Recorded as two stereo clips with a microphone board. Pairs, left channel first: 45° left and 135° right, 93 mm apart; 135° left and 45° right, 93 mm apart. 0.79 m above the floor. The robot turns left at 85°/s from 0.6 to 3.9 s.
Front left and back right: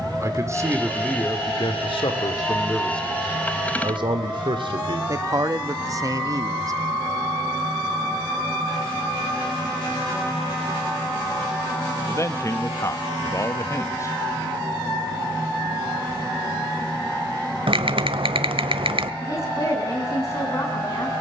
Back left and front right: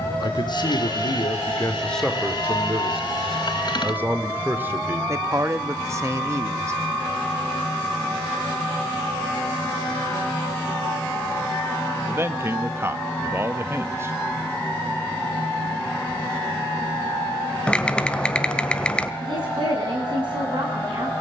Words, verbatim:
I could see that Leah began to suffer from nervousness, as on the first occasion. They parted with the same ease. Then came the cock with all the hens. It is queer that anything so wrong, Leah.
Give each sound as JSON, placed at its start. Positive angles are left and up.
{"t": 0.2, "sound": "a man speaking", "azimuth_deg": 170, "distance_m": 2.5}
{"t": 5.1, "sound": "a man speaking", "azimuth_deg": -95, "distance_m": 1.0}
{"t": 12.1, "sound": "a man speaking", "azimuth_deg": 5, "distance_m": 1.2}
{"t": 17.7, "sound": "typing on a keyboard", "azimuth_deg": -145, "distance_m": 1.2}
{"t": 19.2, "sound": "a woman speaking", "azimuth_deg": -10, "distance_m": 6.5}